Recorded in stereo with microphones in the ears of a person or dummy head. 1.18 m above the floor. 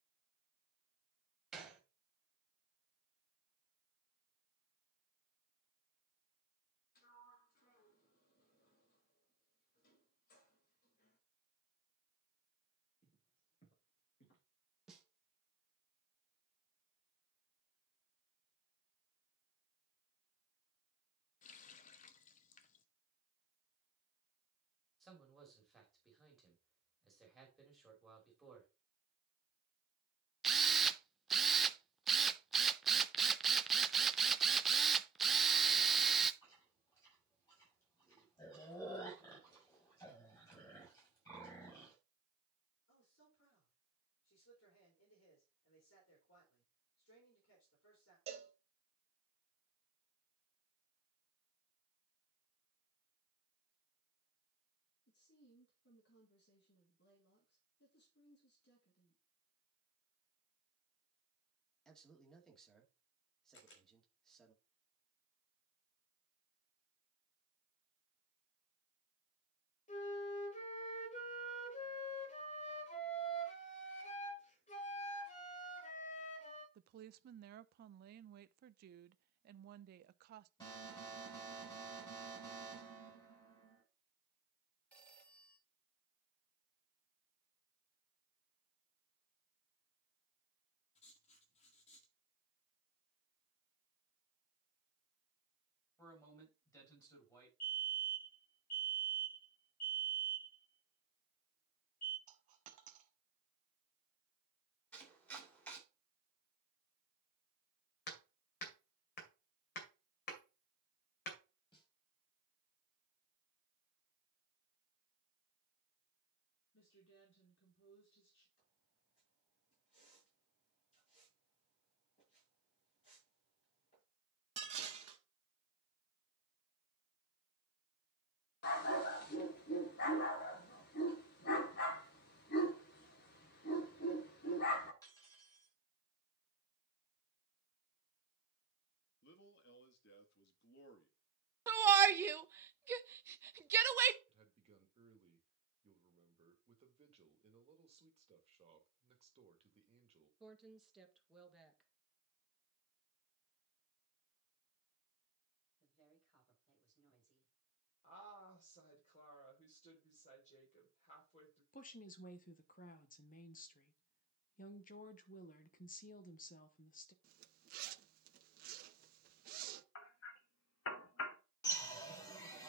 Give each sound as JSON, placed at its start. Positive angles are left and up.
{"t": 1.5, "sound": "a gunshot", "side_deg": -5, "distance_m": 1.7}
{"t": 7.0, "sound": "a sliding door", "side_deg": 45, "distance_m": 1.7}
{"t": 13.0, "sound": "footsteps", "side_deg": 35, "distance_m": 3.0}
{"t": 14.9, "sound": "a snare drum", "side_deg": 0, "distance_m": 1.8}
{"t": 21.4, "sound": "a running tap", "side_deg": 40, "distance_m": 0.7}
{"t": 25.0, "sound": "a man speaking", "side_deg": 0, "distance_m": 3.0}
{"t": 30.4, "sound": "a drill", "side_deg": 0, "distance_m": 0.6}
{"t": 36.4, "sound": "chewing", "side_deg": 20, "distance_m": 5.5}
{"t": 42.9, "sound": "a man speaking", "side_deg": 65, "distance_m": 3.5}
{"t": 48.3, "sound": "a cowbell", "side_deg": -30, "distance_m": 1.6}
{"t": 55.1, "sound": "a woman speaking", "side_deg": 60, "distance_m": 2.5}
{"t": 61.9, "sound": "a man speaking", "side_deg": 0, "distance_m": 2.0}
{"t": 63.5, "sound": "a camera shutter", "side_deg": 70, "distance_m": 3.5}
{"t": 69.9, "sound": "a flute", "side_deg": 40, "distance_m": 1.7}
{"t": 76.8, "sound": "a woman speaking", "side_deg": -50, "distance_m": 0.5}
{"t": 80.6, "sound": "an alarm", "side_deg": 25, "distance_m": 5.5}
{"t": 84.9, "sound": "a phone ringing", "side_deg": 5, "distance_m": 1.8}
{"t": 91.0, "sound": "writing", "side_deg": 35, "distance_m": 1.5}
{"t": 96.0, "sound": "a man speaking", "side_deg": 20, "distance_m": 5.0}
{"t": 97.6, "sound": "a fire alarm", "side_deg": 50, "distance_m": 4.5}
{"t": 102.3, "sound": "a dropped coin", "side_deg": -45, "distance_m": 1.3}
{"t": 104.9, "sound": "chopping", "side_deg": 10, "distance_m": 2.0}
{"t": 108.1, "sound": "hammering", "side_deg": 60, "distance_m": 2.0}
{"t": 111.7, "sound": "a snare drum", "side_deg": 25, "distance_m": 2.0}
{"t": 116.7, "sound": "a woman speaking", "side_deg": 70, "distance_m": 2.5}
{"t": 118.6, "sound": "a squeak", "side_deg": 40, "distance_m": 6.0}
{"t": 124.6, "sound": "dishes clattering", "side_deg": -35, "distance_m": 1.4}
{"t": 128.6, "sound": "a dog barking", "side_deg": 55, "distance_m": 1.3}
{"t": 135.0, "sound": "cutlery clinking", "side_deg": 20, "distance_m": 3.5}
{"t": 139.2, "sound": "a man speaking", "side_deg": 60, "distance_m": 1.6}
{"t": 141.7, "sound": "a shout", "side_deg": -15, "distance_m": 0.6}
{"t": 144.3, "sound": "a man speaking", "side_deg": -35, "distance_m": 1.9}
{"t": 150.4, "sound": "a woman speaking", "side_deg": 0, "distance_m": 1.5}
{"t": 155.8, "sound": "a woman speaking", "side_deg": 40, "distance_m": 5.0}
{"t": 158.0, "sound": "a woman speaking", "side_deg": 40, "distance_m": 4.0}
{"t": 161.7, "sound": "a woman speaking", "side_deg": 45, "distance_m": 0.9}
{"t": 167.2, "sound": "a zipper", "side_deg": -40, "distance_m": 0.7}
{"t": 169.9, "sound": "hammering", "side_deg": 80, "distance_m": 1.1}
{"t": 171.6, "sound": "a bird", "side_deg": 15, "distance_m": 1.4}